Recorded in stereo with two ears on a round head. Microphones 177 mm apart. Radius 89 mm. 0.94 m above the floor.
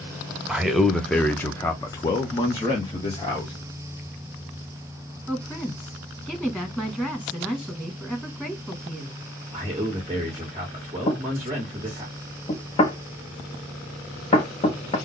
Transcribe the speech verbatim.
I owe the fairy Jocapa twelve months' rent for this house. Oh, Prince, give me back my dress, and I shall be forever grateful to you. I owe the fairy Jocapa twelve months' rent for this house.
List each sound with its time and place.
0.5 s a man speaking: 5° right (ahead or behind), 0.8 m; by 3.5 s 20° left (ahead or behind), 1.3 m
5.3 s a woman speaking: 5° left (ahead or behind), 1.1 m
9.5 s a man speaking: 15° right (ahead or behind), 1.6 m
11.1 s knocking: 25° left (ahead or behind), 0.9 m